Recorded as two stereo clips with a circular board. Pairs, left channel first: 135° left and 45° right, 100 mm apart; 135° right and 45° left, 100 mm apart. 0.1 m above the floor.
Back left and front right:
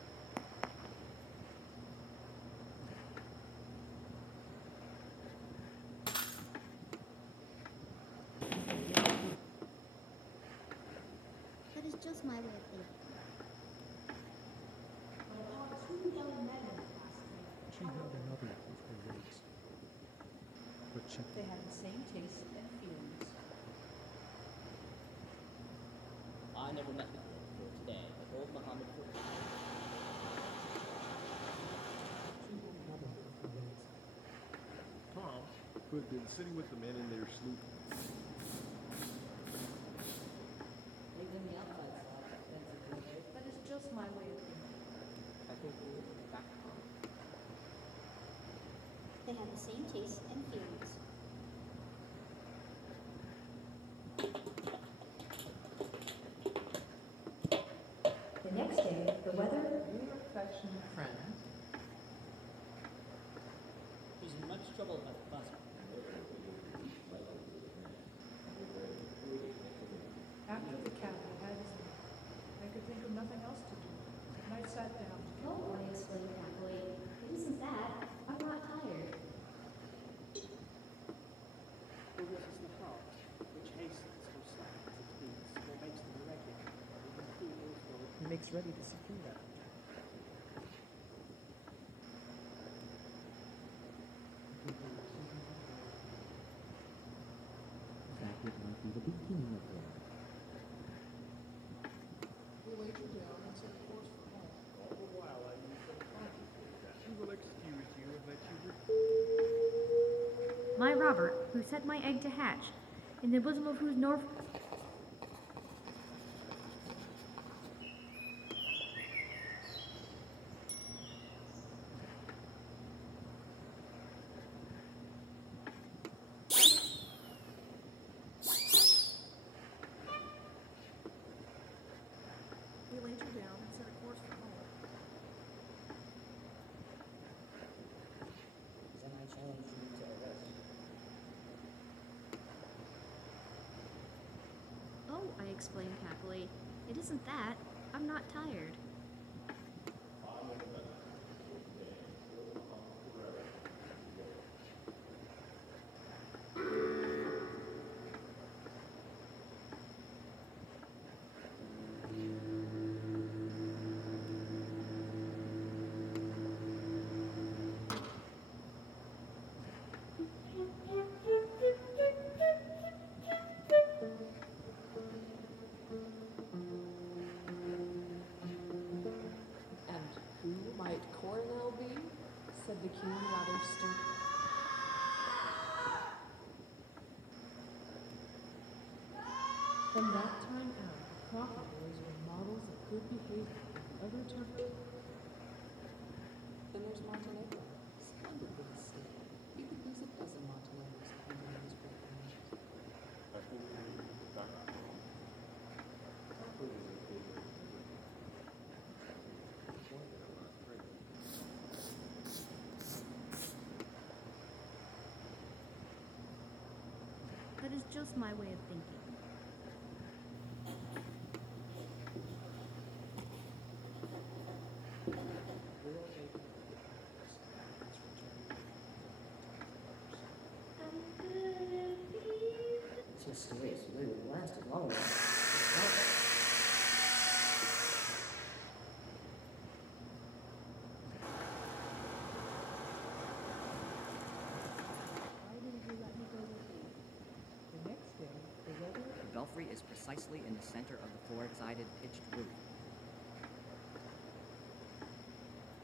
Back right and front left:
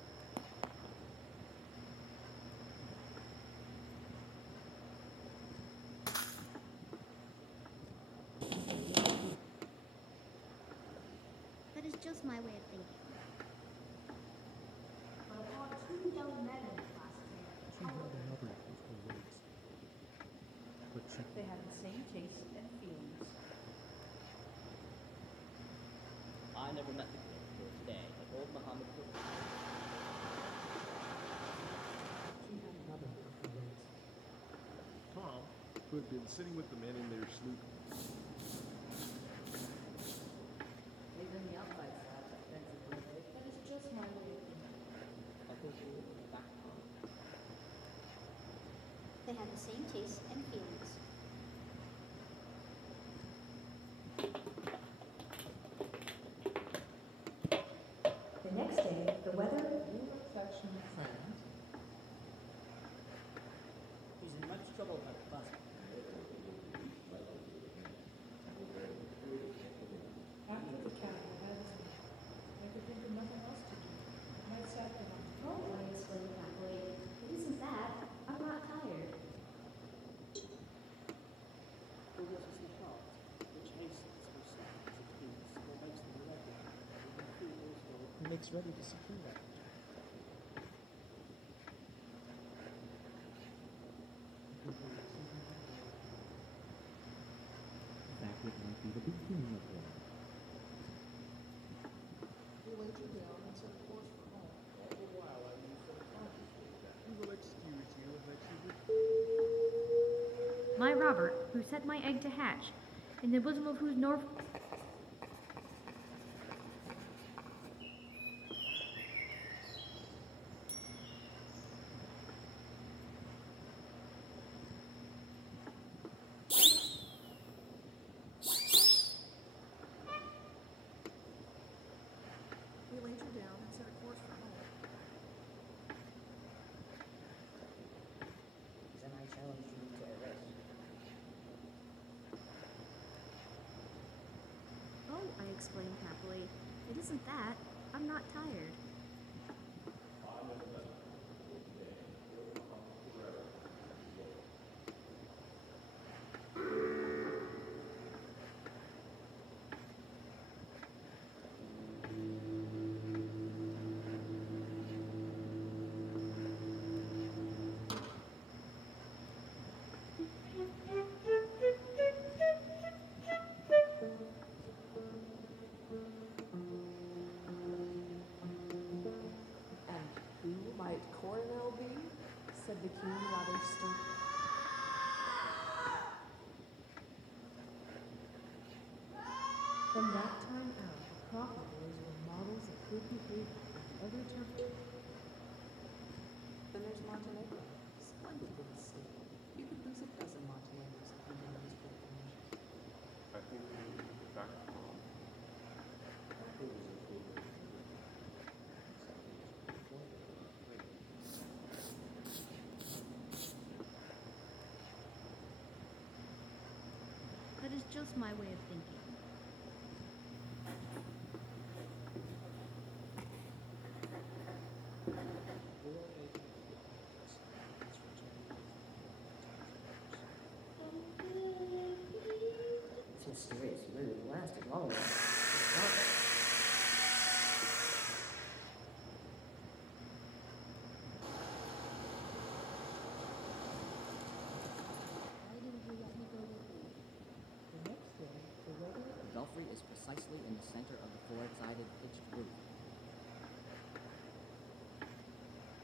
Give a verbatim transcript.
That is just my way of thinking. Well, I bought two young men in class today. They have the same taste and feelings. I never met them here today, but old Muhammad Tom, who had been sitting with the men in their sloop. Even the outside side, that is just my way of thinking. I think you live in the back part. They have the same tastes and feelings. The next day, the weather, new affectionate friends. He's in much trouble about the bus. After the captain had his meal, they could think of nothing else to do. Night sat down. Don't worry, sweetie happily. It isn't that. I'm not tired. The rivers in the park, which hastens to start as it heats, or makes them irregular. He makes ready to secure that. That would not be the beginning of war. He laid you down and set course for home. All the while I used subconsciously that she will excuse you and let you... My Robert, who set my egg to hatch, in the bosom of whose north... He laid you down and set a course for home. Then I challenge you to arrest. Oh, I exclaimed happily. It isn't that. I'm not tired. Might Coronel be? Said the king rather sternly. From that time out, the Crawford boys were models of good behavior and the other tempted. Then there's Montenegro. Splendid little state. You could use a dozen Montenegros depending on his preparation. I think we need back home. That is just my way of thinking. So serious, you really lasted long enough. The belfry is precisely in the center of the four-sided pitched roof.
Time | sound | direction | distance
0.4 | a crack | 55° left | 0.9 m
6.1 | breaking glass | 175° left | 1.8 m
8.4 | a crack | 60° left | 0.8 m
11.8 | a woman speaking | 125° left | 1.3 m
15.3 | a woman speaking | 45° right | 7 m
17.7 | a man speaking | 50° left | 1.1 m
21.4 | a woman speaking | 155° left | 5 m
26.5 | a man speaking | 125° left | 2.5 m
29.1 | crushing | 125° left | 4 m
32.4 | a man speaking | 35° right | 8.5 m
35.1 | a man speaking | 95° left | 1.2 m
37.7 | footsteps | 70° left | 9.5 m
41.1 | a man speaking | 15° right | 9.5 m
43.3 | a woman speaking | 40° left | 7.5 m
45.5 | a man speaking | straight behind | 3.5 m
49.3 | a woman speaking | 50° right | 5 m
54.2 | a rattle | 30° right | 1.2 m
58.4 | a woman speaking | 105° left | 9.5 m
59.8 | a woman speaking | 35° left | 6 m
64.2 | a man speaking | 15° right | 4.5 m
65.7 | a man speaking | 5° left | 9 m
70.5 | a woman speaking | 40° left | 7 m
75.4 | a woman speaking | 120° left | 6 m
80.3 | a cowbell | 115° right | 2.5 m
82.2 | a man speaking | 150° right | 2.5 m
88.2 | a man speaking | 105° right | 1.8 m
94.5 | a man speaking | 100° left | 5.5 m
98.1 | a man speaking | 110° left | 2.0 m
102.6 | a woman speaking | 100° left | 5 m
104.7 | a man speaking | 85° left | 6.5 m
107.0 | a woman speaking | 20° left | 1.5 m
108.9 | an alarm | 125° left | 4.5 m
110.8 | a woman speaking | 10° right | 1.4 m
114.4 | writing | 15° right | 9.5 m
117.8 | a bird | 85° left | 6 m
120.7 | a bicycle bell | 10° left | 7.5 m
126.5 | a siren | 140° right | 2.5 m
130.1 | a violin | 125° left | 5.5 m
132.9 | a woman speaking | 5° left | 1.7 m
138.9 | a man speaking | 50° right | 5 m
145.1 | a woman speaking | 30° left | 1.1 m
150.2 | a man speaking | 10° left | 9.5 m
156.6 | an alarm | 100° left | 5 m
161.5 | a microwave | 55° left | 9.5 m
167.9 | a snare drum | 70° left | 5 m
170.2 | a flute | 145° left | 1.7 m
174.0 | a piano | 175° left | 3 m
179.9 | a woman speaking | 165° left | 3.5 m
182.9 | a shout | 110° left | 8 m
189.9 | a woman speaking | 170° left | 4 m
194.6 | a cowbell | 25° left | 2.5 m
196.7 | a woman speaking | 60° right | 3.5 m
203.3 | a man speaking | 35° right | 6 m
206.4 | a man speaking | 65° left | 6 m
211.1 | footsteps | 5° right | 4.5 m
217.6 | a woman speaking | 75° right | 1.1 m
220.3 | writing | 25° right | 6.5 m
225.7 | a man speaking | 30° left | 3 m
230.8 | singing | 120° right | 0.8 m
233.1 | a man speaking | 115° left | 6.5 m
234.9 | a drill | straight behind | 1.3 m
241.2 | crushing | 70° left | 4.5 m
245.4 | a woman speaking | 110° right | 2.5 m
247.7 | a woman speaking | 20° left | 2.5 m
249.2 | a man speaking | 140° right | 1.5 m